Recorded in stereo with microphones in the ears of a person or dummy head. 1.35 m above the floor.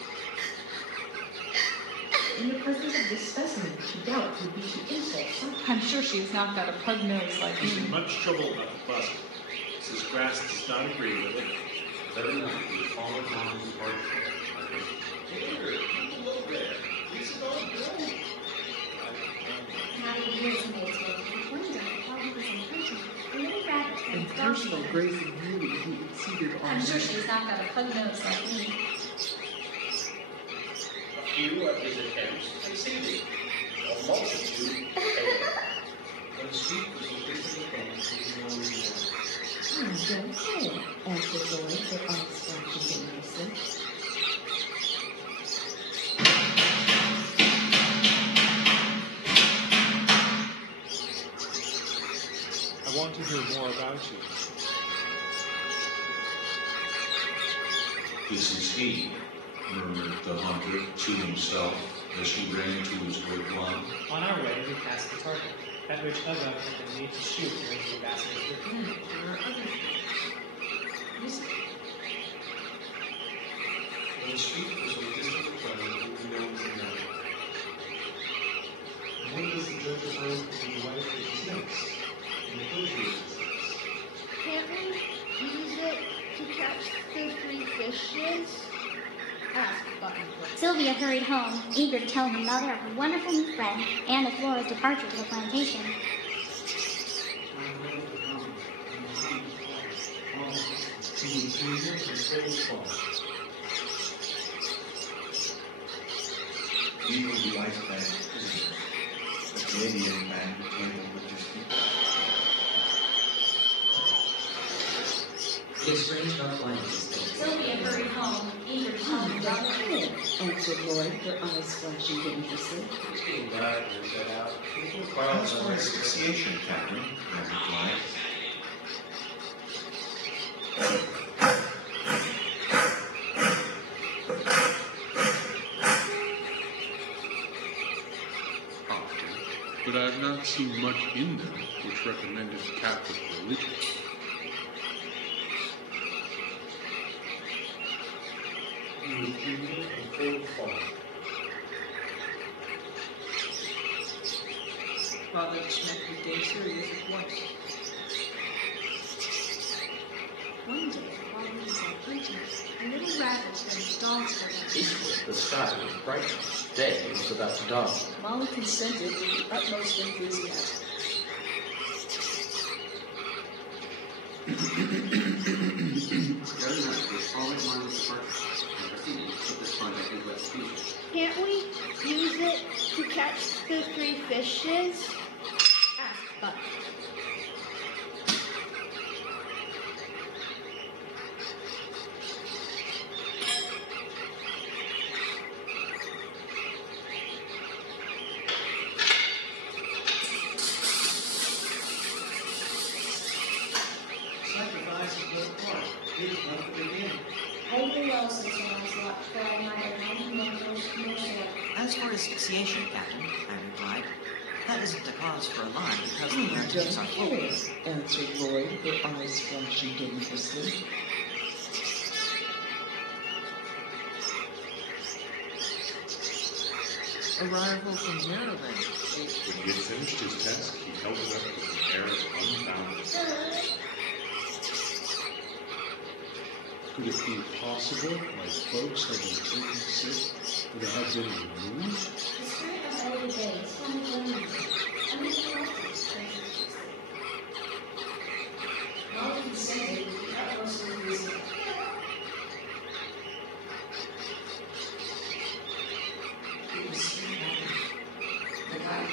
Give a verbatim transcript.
In the presence of this specimen, she doubts would be to insult someone. I'm sure she's not got a pug nose like me. She's in much trouble about the puzzle. Missus Grass does not agree with it. Better not be all the time in the park. Here, look there. It's all good. Now he hears me to wonder how he was intentional. A little rabbit. Intentional grace and beauty he exceeded all. I'm sure she's not got a pug nose like me. A few of his attempts succeeded. A multitude failed. When the street was increasingly famous, he was no reason. I don't care, answered Lloyd, but unexpectedly nicely. I want to hear more about you. This is he, murmured the hunter to himself as he ran to his wigwam. On our way, we passed the target, at which Uggug had been made to shoot during the ambassador's return. There are other things. When the street was a distant return, we know to know. When does the judge return to the wife of his next? In the closure. Can't we use it to catch the three fishes? Sylvia hurried home, eager to tell her mother of her wonderful new friend and of Flora's departure to the plantation. Even the white man is prisoners. The Canadian man became over his feet. The strange dark light is there. Sylvia hurried home, eager to tell her mother. Answered Lloyd, her eyes flashing dangerously. It's getting bad when we set out. How's for asphyxiation, Captain? I replied. But I have not seen much in them which recommended Catholic religion. Father Schmidt became serious at once. One day, while he was out hunting, a little rabbit and his dogs were out. Eastward, the sky was bright. Day was about to dawn. Molly consented with the utmost enthusiasm. Can't we use it to catch the three fishes? Asked Buck. As for asphyxiation, Captain, I replied, that isn't a cause for alarm because the guarantees are full. Answered Lloyd, her eyes flashing dangerously. Arrival from Maryland. When he had finished his task, he held it up with an air of unbounded. Could it be possible my folks have been taken sick, or they have been removed? The spirit of early days, unbelievable, uninterrupted. Molly consented with the utmost enthusiasm. It was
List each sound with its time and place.
0.4 s crying: 50° right (ahead or behind), 0.7 m
2.3 s a woman speaking: 20° right (ahead or behind), 4.5 m
5.6 s a woman speaking: 20° right (ahead or behind), 1.0 m
7.6 s a man speaking: 80° right, 1.4 m
12.0 s a man speaking: 20° left (ahead or behind), 3 m
13.9 s a cat meowing: 35° right (ahead or behind), 3 m
15.3 s a man speaking: 60° left (ahead or behind), 2 m
19.9 s a woman speaking: 85° left, 2.5 m
21.5 s a woman speaking: 50° right (ahead or behind), 1.5 m
24.1 s a woman speaking: 55° right (ahead or behind), 1.0 m
26.6 s a woman speaking: 60° right (ahead or behind), 1.4 m
31.2 s a man speaking: 50° right (ahead or behind), 3 m
35.0 s a giggle: 15° left (ahead or behind), 1.9 m
36.4 s a man speaking: 35° left (ahead or behind), 2.5 m
39.7 s a woman speaking: 15° left (ahead or behind), 0.9 m
46.2 s hammering: centre (ahead or behind), 2.5 m
52.9 s a man speaking: 25° right (ahead or behind), 0.5 m
54.6 s a trumpet: 30° right (ahead or behind), 2 m
58.3 s a man speaking: 60° left (ahead or behind), 2 m
64.1 s a man speaking: 40° right (ahead or behind), 1.1 m
68.7 s a woman speaking: 70° left (ahead or behind), 1.3 m
74.2 s a man speaking: 60° left (ahead or behind), 2 m
79.2 s a man speaking: 10° right (ahead or behind), 1.9 m
84.5 s a woman speaking: 25° left (ahead or behind), 0.8 m
90.6 s a woman speaking: 10° left (ahead or behind), 0.8 m
97.5 s a man speaking: 65° left (ahead or behind), 4 m
101.2 s a man speaking: 75° left (ahead or behind), 2.5 m
107.1 s a man speaking: 45° left (ahead or behind), 1.6 m
111.7 s an alarm: 5° left (ahead or behind), 1.8 m
115.8 s a man speaking: 85° left, 2.5 m
117.3 s a woman speaking: 20° left (ahead or behind), 3 m
119.0 s a woman speaking: 5° left (ahead or behind), 1.0 m
123.0 s a man speaking: 40° left (ahead or behind), 2.5 m
125.3 s a man speaking: 85° left, 1.6 m
127.5 s whispering: 55° left (ahead or behind), 2.5 m
130.8 s sawing: centre (ahead or behind), 1.3 m
136.1 s a piano: 25° right (ahead or behind), 3.5 m
138.9 s a man speaking: 55° right (ahead or behind), 0.7 m
143.8 s scissors: 10° left (ahead or behind), 1.6 m
149.0 s a man speaking: 35° left (ahead or behind), 3.5 m
155.3 s a woman speaking: 75° left (ahead or behind), 1.3 m
160.7 s a woman speaking: 60° left (ahead or behind), 0.8 m
164.7 s a man speaking: 5° left (ahead or behind), 1.8 m
168.2 s a woman speaking: 15° left (ahead or behind), 0.8 m
174.5 s a cough: 50° right (ahead or behind), 0.7 m
176.5 s a man speaking: 85° right, 1.8 m
181.1 s a woman speaking: 35° left (ahead or behind), 0.6 m
185.6 s dishes clattering: 65° right (ahead or behind), 0.5 m
188.3 s crushing: 70° right (ahead or behind), 0.8 m
193.4 s a clink: 10° left (ahead or behind), 1.1 m
198.5 s a dropped coin: 65° left (ahead or behind), 1.8 m
200.2 s frying: 15° right (ahead or behind), 5 m
204.4 s a man speaking: 85° left, 2.5 m
207.7 s a woman speaking: 80° right, 1.6 m
211.8 s a man speaking: 80° left, 0.8 m
216.3 s a woman speaking: 25° right (ahead or behind), 0.9 m
222.0 s a trumpet: 20° left (ahead or behind), 4 m
227.4 s a woman speaking: 75° left (ahead or behind), 0.6 m
229.5 s a man speaking: 45° left (ahead or behind), 1.0 m
233.1 s a child speaking: 10° left (ahead or behind), 5 m
236.9 s a man speaking: 30° left (ahead or behind), 0.8 m
242.4 s a woman speaking: 30° right (ahead or behind), 3.5 m
249.1 s a woman speaking: 55° left (ahead or behind), 3 m
251.5 s a child speaking: 60° left (ahead or behind), 3.5 m
256.7 s a woman speaking: 60° left (ahead or behind), 3.5 m